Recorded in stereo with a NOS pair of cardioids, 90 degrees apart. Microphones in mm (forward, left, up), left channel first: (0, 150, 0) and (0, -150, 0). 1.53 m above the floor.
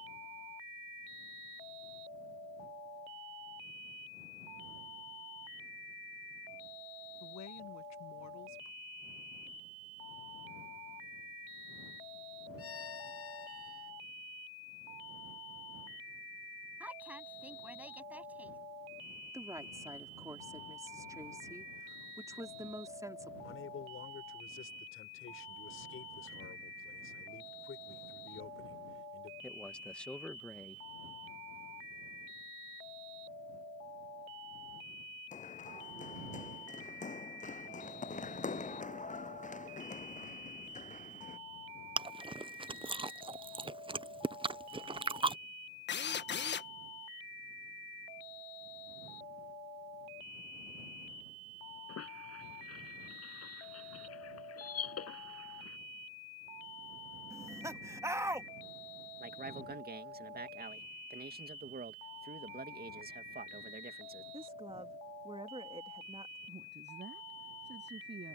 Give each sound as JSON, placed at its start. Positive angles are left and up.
{"t": 7.2, "sound": "a woman speaking", "azimuth_deg": 65}
{"t": 12.6, "sound": "a violin", "azimuth_deg": 50}
{"t": 16.8, "sound": "a woman speaking", "azimuth_deg": -5}
{"t": 19.3, "sound": "a woman speaking", "azimuth_deg": -10}
{"t": 23.4, "sound": "a man speaking", "azimuth_deg": 45}
{"t": 29.4, "sound": "a man speaking", "azimuth_deg": 5}
{"t": 35.3, "sound": "running footsteps", "azimuth_deg": 25}
{"t": 42.0, "sound": "chewing", "azimuth_deg": -20}
{"t": 45.9, "sound": "a drill", "azimuth_deg": 35}
{"t": 51.9, "sound": "a squeak", "azimuth_deg": 55}
{"t": 57.3, "sound": "laughter", "azimuth_deg": -10}
{"t": 59.2, "sound": "a man speaking", "azimuth_deg": -30}
{"t": 64.3, "sound": "a woman speaking", "azimuth_deg": -20}
{"t": 66.5, "sound": "a woman speaking", "azimuth_deg": -35}